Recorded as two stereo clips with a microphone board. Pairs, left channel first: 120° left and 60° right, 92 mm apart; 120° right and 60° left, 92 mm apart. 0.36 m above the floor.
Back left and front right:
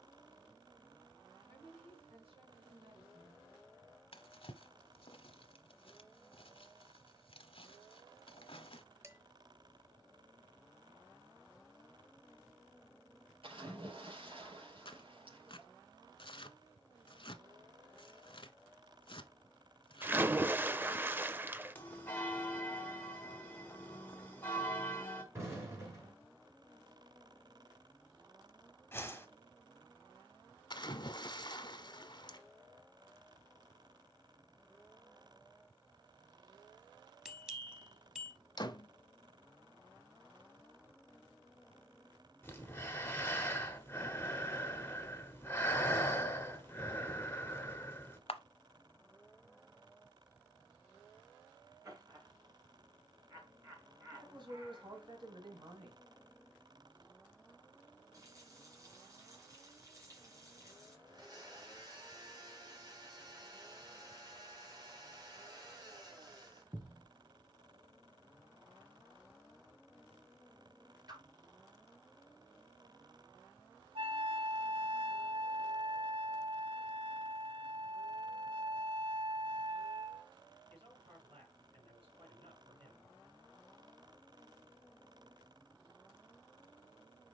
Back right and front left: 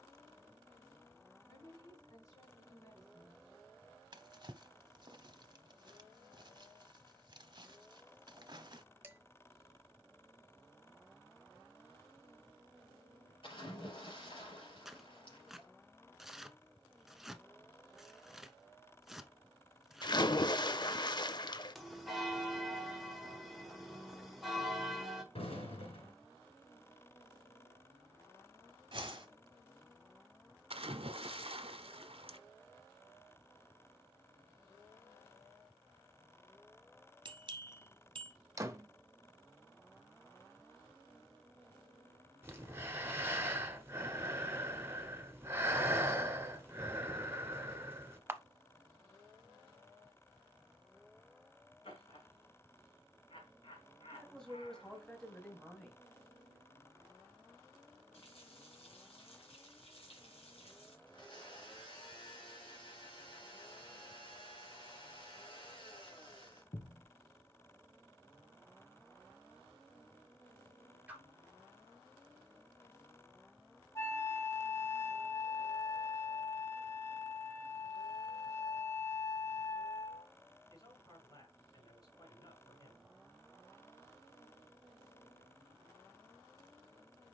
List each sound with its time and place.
1.5 s a woman speaking: 65° right, 4 m
4.1 s a drawer: 105° left, 0.9 m
9.0 s dishes clattering: 5° right, 1.0 m
13.4 s a splash: 85° right, 3.5 m
14.8 s tearing paper: 150° left, 0.6 m
20.0 s a splash: 120° right, 0.5 m
21.8 s a bell: 145° left, 1.5 m
25.3 s an explosion: 120° right, 4 m
28.9 s a whoosh: 60° left, 1.2 m
30.7 s a splash: 80° left, 0.8 m
37.2 s a bell: 25° left, 1.3 m
38.6 s a door slam: 105° left, 0.7 m
42.4 s breathing: 85° left, 1.2 m
48.3 s a camera shutter: 125° left, 0.6 m
51.8 s laughter: 110° right, 3.5 m
54.1 s a man speaking: 35° right, 2.5 m
58.1 s a running tap: 115° right, 3 m
61.1 s a blender: 100° right, 2.5 m
66.7 s a thud: 130° right, 0.9 m
71.1 s a whoosh: 10° right, 1.8 m
74.0 s a flute: 60° right, 2.5 m
80.7 s a man speaking: 75° right, 4.5 m